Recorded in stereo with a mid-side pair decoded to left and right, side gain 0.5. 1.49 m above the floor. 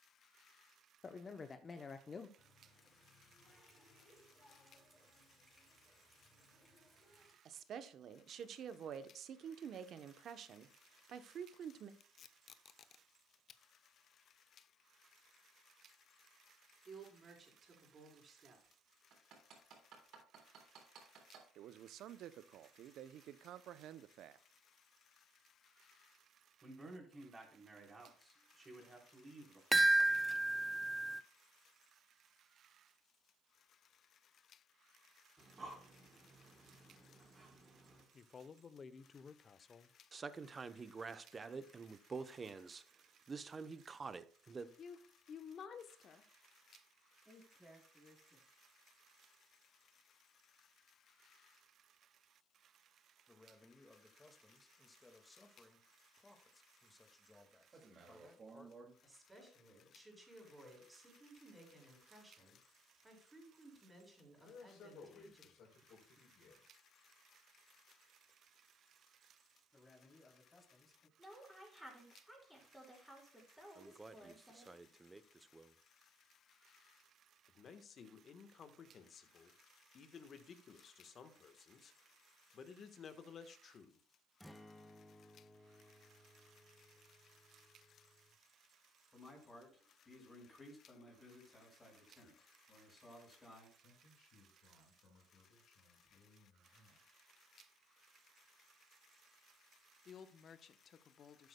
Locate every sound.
1.0 s a man speaking: 35° left, 0.7 m
2.4 s a running tap: 15° left, 5 m
7.5 s a woman speaking: 55° right, 0.9 m
12.0 s tape being pulled: 50° left, 0.7 m
16.9 s a woman speaking: 35° right, 4 m
19.1 s hammering: 65° right, 3.5 m
21.6 s a man speaking: 65° right, 0.5 m
26.6 s a man speaking: 20° right, 4 m
29.7 s a chime: 10° right, 0.6 m
35.4 s breathing: 25° right, 4 m
38.1 s a man speaking: 40° left, 0.7 m
40.1 s a man speaking: 30° right, 0.8 m
44.8 s a woman speaking: 50° left, 1.0 m
47.2 s a man speaking: straight ahead, 4 m
53.3 s a man speaking: 20° left, 1.9 m
57.7 s a man speaking: 35° right, 2 m
59.0 s a woman speaking: 10° right, 6 m
64.5 s a man speaking: 65° left, 5.5 m
69.7 s a man speaking: 20° left, 3 m
71.2 s a woman speaking: straight ahead, 5.5 m
73.8 s a man speaking: 15° right, 0.8 m
77.5 s a man speaking: 50° left, 1.3 m
84.4 s a guitar: 5° left, 1.0 m
89.1 s a man speaking: 30° left, 5 m
93.8 s a man speaking: 60° left, 6 m
100.0 s a woman speaking: 50° left, 0.8 m